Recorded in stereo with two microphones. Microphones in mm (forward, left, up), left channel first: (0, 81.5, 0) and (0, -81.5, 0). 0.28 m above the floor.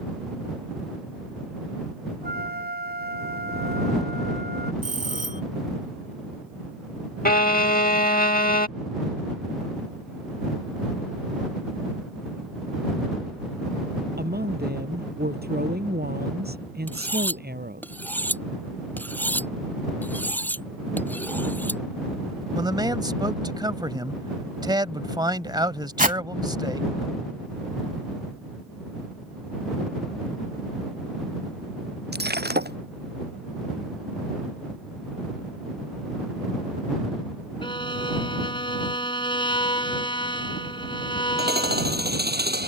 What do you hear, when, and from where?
2.2 s a flute: 75° right (ahead or behind)
4.8 s a bell: 55° right (ahead or behind)
7.2 s a violin: 65° left (ahead or behind)
14.2 s a woman speaking: 75° right (ahead or behind)
16.9 s cutlery clinking: 10° left (ahead or behind)
22.6 s a man speaking: 25° right (ahead or behind)
26.0 s a whoosh: 55° right (ahead or behind)
32.1 s breaking glass: 85° right
37.6 s a violin: 30° left (ahead or behind)
41.4 s hammering: 80° right